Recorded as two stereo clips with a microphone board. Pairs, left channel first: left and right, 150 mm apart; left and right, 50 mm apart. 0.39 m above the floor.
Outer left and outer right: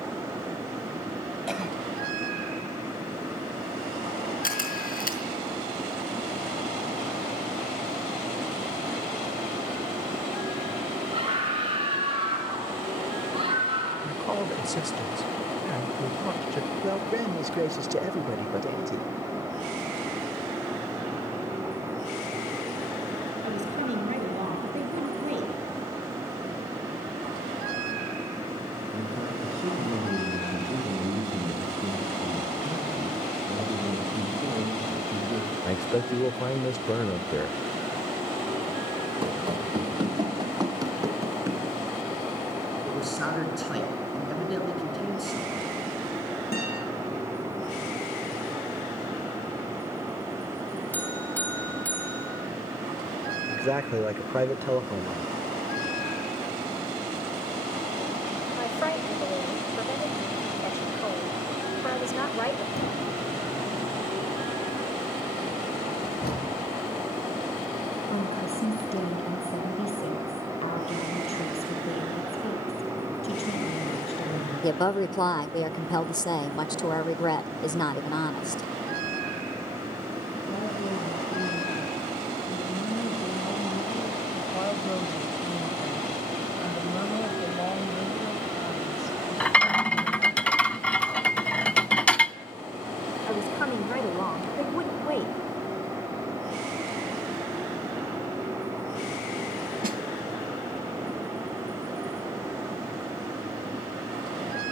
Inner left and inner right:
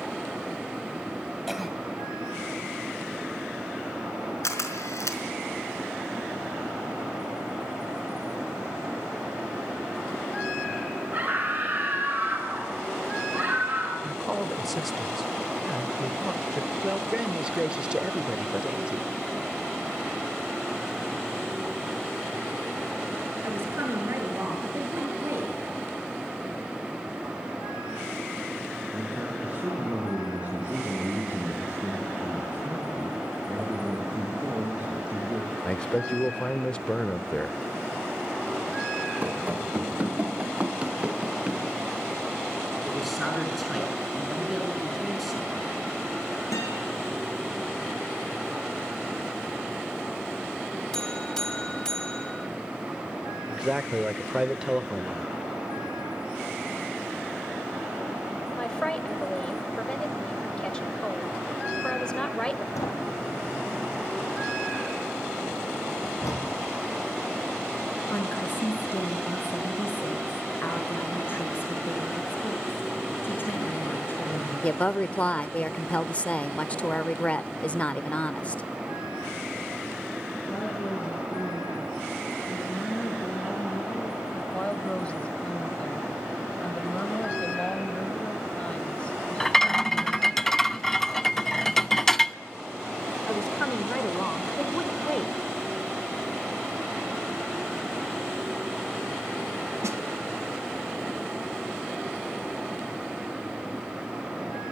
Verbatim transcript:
Cold insistence and with much to... Well, Ren is gracious to everybody but Eddie. It's coming really long. I expect you will find this burn up there. It was soldered tight and evidently contained something. Exactly like a private telephone line. My frightened belief prevented me from catching cold, for I was not right with them. On Christmas Day in seventy-six, Alabama troops were given its to take. The above reply, we are compelled to say, much to our regret, is not even honest. I was coming right along. They wouldn't wait.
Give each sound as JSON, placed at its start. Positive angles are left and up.
{"t": 1.5, "sound": "a cough", "side_deg": -5, "distance_m": 3.0}
{"t": 4.4, "sound": "a camera shutter", "side_deg": 70, "distance_m": 4.5}
{"t": 11.1, "sound": "a scream", "side_deg": -35, "distance_m": 4.5}
{"t": 14.0, "sound": "a woman speaking", "side_deg": 0, "distance_m": 1.0}
{"t": 16.8, "sound": "a man speaking", "side_deg": -20, "distance_m": 0.8}
{"t": 23.4, "sound": "a woman speaking", "side_deg": -50, "distance_m": 7.0}
{"t": 28.9, "sound": "a man speaking", "side_deg": -25, "distance_m": 7.0}
{"t": 35.6, "sound": "a man speaking", "side_deg": 20, "distance_m": 0.8}
{"t": 39.2, "sound": "running footsteps", "side_deg": -35, "distance_m": 6.0}
{"t": 42.9, "sound": "a man speaking", "side_deg": 0, "distance_m": 6.0}
{"t": 46.5, "sound": "a guitar", "side_deg": 80, "distance_m": 8.0}
{"t": 50.9, "sound": "a buzzer", "side_deg": 10, "distance_m": 2.5}
{"t": 53.5, "sound": "a man speaking", "side_deg": -15, "distance_m": 0.9}
{"t": 58.6, "sound": "a woman speaking", "side_deg": 15, "distance_m": 1.9}
{"t": 62.8, "sound": "a sliding door", "side_deg": 85, "distance_m": 7.0}
{"t": 68.1, "sound": "a woman speaking", "side_deg": 40, "distance_m": 6.0}
{"t": 74.6, "sound": "a woman speaking", "side_deg": 25, "distance_m": 0.9}
{"t": 80.5, "sound": "a woman speaking", "side_deg": 40, "distance_m": 5.0}
{"t": 84.5, "sound": "a woman speaking", "side_deg": 25, "distance_m": 1.4}
{"t": 89.4, "sound": "a rattle", "side_deg": 10, "distance_m": 0.6}
{"t": 93.3, "sound": "a woman speaking", "side_deg": 15, "distance_m": 1.0}
{"t": 99.8, "sound": "a snare drum", "side_deg": -65, "distance_m": 0.5}